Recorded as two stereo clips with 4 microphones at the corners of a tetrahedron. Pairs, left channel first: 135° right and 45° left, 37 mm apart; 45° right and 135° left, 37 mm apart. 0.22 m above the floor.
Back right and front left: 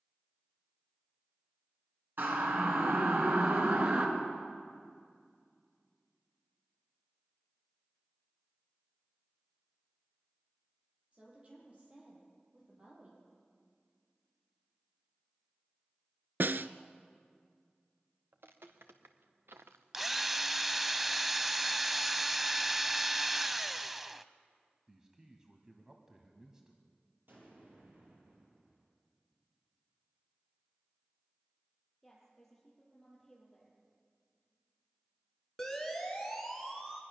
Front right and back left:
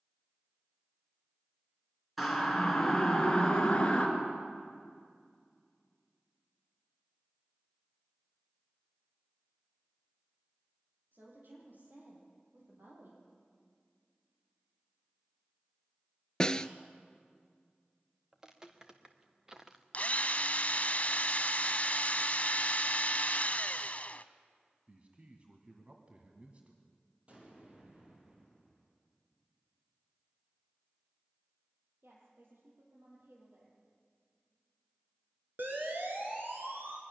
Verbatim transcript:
So the general said, with a bowie. These keys were given up to him instantly. Yes, there's a heap of them on the table there.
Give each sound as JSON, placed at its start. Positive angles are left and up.
{"t": 2.2, "sound": "a siren", "azimuth_deg": 45, "distance_m": 3.5}
{"t": 11.1, "sound": "a woman speaking", "azimuth_deg": 105, "distance_m": 9.0}
{"t": 16.4, "sound": "a snare drum", "azimuth_deg": 20, "distance_m": 0.6}
{"t": 18.3, "sound": "footsteps", "azimuth_deg": 60, "distance_m": 2.5}
{"t": 19.9, "sound": "a drill", "azimuth_deg": -35, "distance_m": 0.6}
{"t": 24.9, "sound": "a man speaking", "azimuth_deg": 110, "distance_m": 2.0}
{"t": 27.3, "sound": "an explosion", "azimuth_deg": 75, "distance_m": 5.5}
{"t": 32.0, "sound": "a woman speaking", "azimuth_deg": 145, "distance_m": 6.5}
{"t": 35.6, "sound": "a siren", "azimuth_deg": 145, "distance_m": 3.5}